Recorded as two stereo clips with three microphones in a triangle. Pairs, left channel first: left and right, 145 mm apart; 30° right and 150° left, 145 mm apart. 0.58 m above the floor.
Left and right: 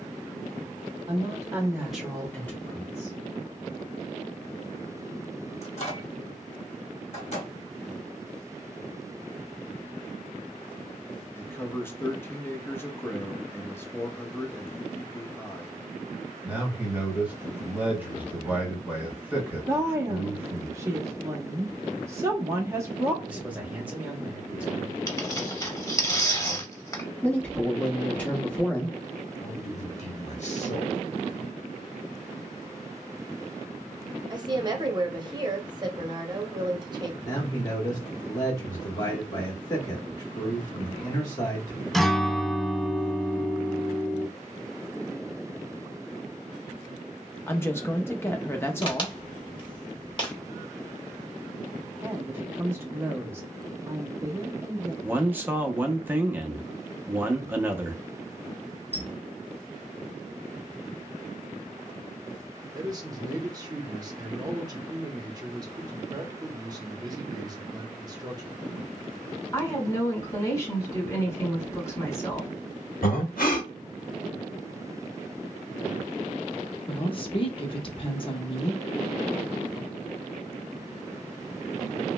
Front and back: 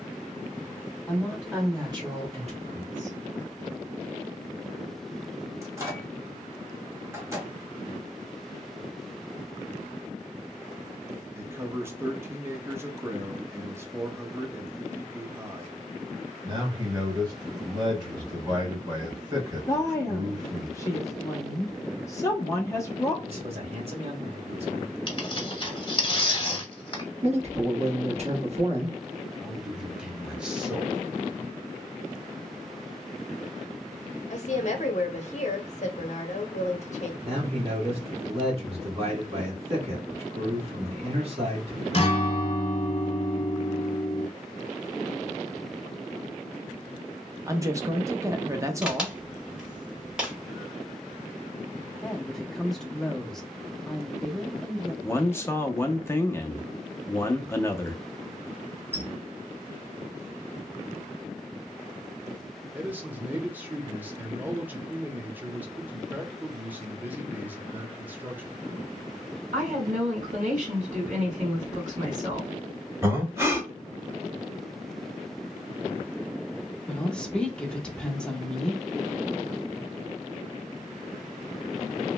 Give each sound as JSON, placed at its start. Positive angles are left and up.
{"t": 1.1, "sound": "a woman speaking", "azimuth_deg": -110, "distance_m": 1.1}
{"t": 5.6, "sound": "a microwave", "azimuth_deg": 85, "distance_m": 1.2}
{"t": 11.3, "sound": "a man speaking", "azimuth_deg": 125, "distance_m": 0.6}
{"t": 16.4, "sound": "a man speaking", "azimuth_deg": -160, "distance_m": 1.6}
{"t": 19.7, "sound": "a woman speaking", "azimuth_deg": -60, "distance_m": 0.8}
{"t": 23.2, "sound": "a man speaking", "azimuth_deg": -165, "distance_m": 1.4}
{"t": 25.1, "sound": "tearing paper", "azimuth_deg": 20, "distance_m": 0.8}
{"t": 27.2, "sound": "a man speaking", "azimuth_deg": 165, "distance_m": 1.3}
{"t": 29.4, "sound": "a man speaking", "azimuth_deg": 65, "distance_m": 1.1}
{"t": 34.3, "sound": "a woman speaking", "azimuth_deg": -40, "distance_m": 0.9}
{"t": 37.2, "sound": "a man speaking", "azimuth_deg": 145, "distance_m": 1.4}
{"t": 41.9, "sound": "a guitar", "azimuth_deg": 0, "distance_m": 0.6}
{"t": 47.5, "sound": "a woman speaking", "azimuth_deg": 135, "distance_m": 0.6}
{"t": 48.8, "sound": "a crack", "azimuth_deg": 70, "distance_m": 1.4}
{"t": 52.0, "sound": "a woman speaking", "azimuth_deg": -110, "distance_m": 0.5}
{"t": 55.0, "sound": "a man speaking", "azimuth_deg": -55, "distance_m": 0.6}
{"t": 58.9, "sound": "a squeak", "azimuth_deg": 85, "distance_m": 0.6}
{"t": 62.8, "sound": "a man speaking", "azimuth_deg": -135, "distance_m": 0.8}
{"t": 69.5, "sound": "a woman speaking", "azimuth_deg": 155, "distance_m": 2.0}
{"t": 73.0, "sound": "breathing", "azimuth_deg": 80, "distance_m": 0.8}
{"t": 76.9, "sound": "a woman speaking", "azimuth_deg": 50, "distance_m": 0.8}